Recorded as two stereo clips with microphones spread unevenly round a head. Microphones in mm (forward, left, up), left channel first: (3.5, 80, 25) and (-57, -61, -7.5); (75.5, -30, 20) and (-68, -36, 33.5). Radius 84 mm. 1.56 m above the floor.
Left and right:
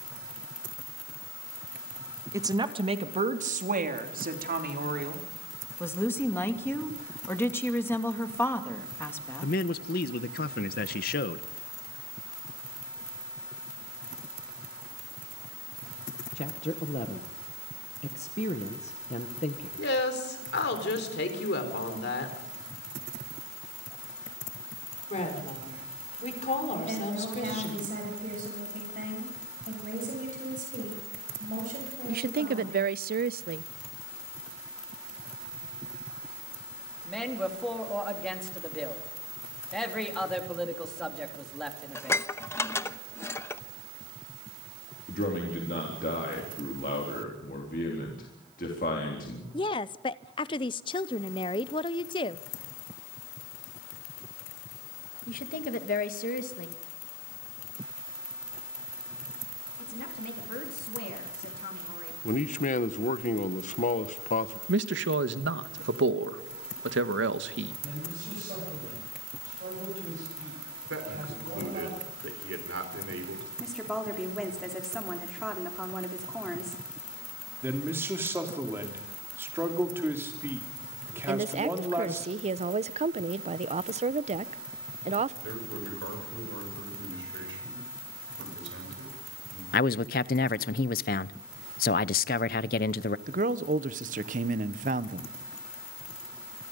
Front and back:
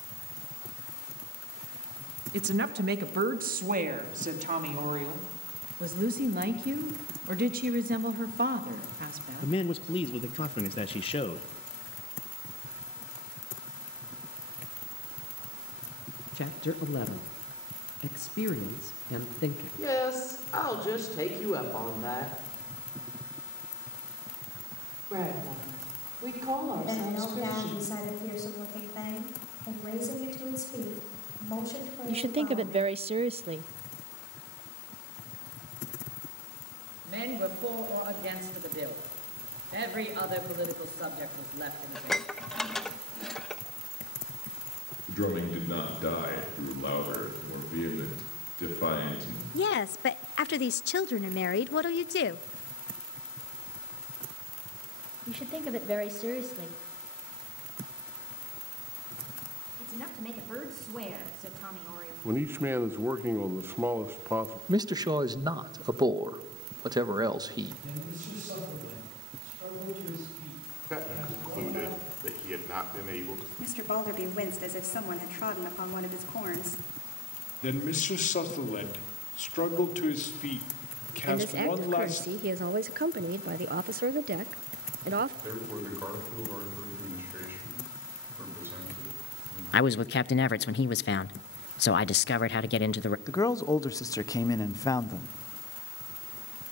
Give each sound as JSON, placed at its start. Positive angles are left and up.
{"t": 2.3, "sound": "a woman speaking", "azimuth_deg": 175, "distance_m": 1.7}
{"t": 5.8, "sound": "a woman speaking", "azimuth_deg": 140, "distance_m": 2.5}
{"t": 9.4, "sound": "a man speaking", "azimuth_deg": 65, "distance_m": 0.9}
{"t": 16.4, "sound": "a man speaking", "azimuth_deg": 15, "distance_m": 1.2}
{"t": 19.8, "sound": "a woman speaking", "azimuth_deg": 75, "distance_m": 4.5}
{"t": 25.1, "sound": "a woman speaking", "azimuth_deg": 110, "distance_m": 5.5}
{"t": 26.8, "sound": "a woman speaking", "azimuth_deg": -65, "distance_m": 7.0}
{"t": 32.1, "sound": "a woman speaking", "azimuth_deg": -125, "distance_m": 0.6}
{"t": 37.0, "sound": "a man speaking", "azimuth_deg": 155, "distance_m": 3.5}
{"t": 42.0, "sound": "dishes clattering", "azimuth_deg": 100, "distance_m": 0.8}
{"t": 45.1, "sound": "a man speaking", "azimuth_deg": 20, "distance_m": 4.0}
{"t": 49.5, "sound": "a woman speaking", "azimuth_deg": 5, "distance_m": 0.6}
{"t": 55.3, "sound": "a woman speaking", "azimuth_deg": 95, "distance_m": 1.8}
{"t": 59.8, "sound": "a woman speaking", "azimuth_deg": 90, "distance_m": 3.5}
{"t": 62.2, "sound": "a man speaking", "azimuth_deg": 105, "distance_m": 1.2}
{"t": 64.7, "sound": "a man speaking", "azimuth_deg": -115, "distance_m": 1.4}
{"t": 67.8, "sound": "a man speaking", "azimuth_deg": -150, "distance_m": 9.0}
{"t": 70.9, "sound": "a man speaking", "azimuth_deg": -95, "distance_m": 4.0}
{"t": 73.6, "sound": "a woman speaking", "azimuth_deg": -20, "distance_m": 3.5}
{"t": 77.6, "sound": "a man speaking", "azimuth_deg": -30, "distance_m": 3.0}
{"t": 81.3, "sound": "a woman speaking", "azimuth_deg": -165, "distance_m": 0.8}
{"t": 85.4, "sound": "a man speaking", "azimuth_deg": -105, "distance_m": 7.5}
{"t": 89.7, "sound": "a man speaking", "azimuth_deg": 30, "distance_m": 0.6}
{"t": 93.3, "sound": "a man speaking", "azimuth_deg": -65, "distance_m": 1.0}